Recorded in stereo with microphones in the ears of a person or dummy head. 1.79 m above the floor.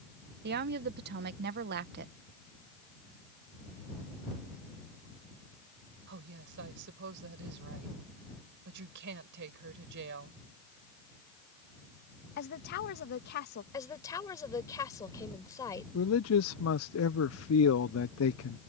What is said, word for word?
The Army of the Potomac never lacked it. Oh yes, I suppose that is right. But you can't take her to jail. As the towers of the castle, as the towers of the castle came in sight, religious must ever feel that they can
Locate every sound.
0.4 s a woman speaking: 55° right (ahead or behind)
6.1 s a woman speaking: 65° right (ahead or behind)
12.4 s a woman speaking: 60° left (ahead or behind)
13.7 s a woman speaking: 20° left (ahead or behind)
15.9 s a man speaking: 85° left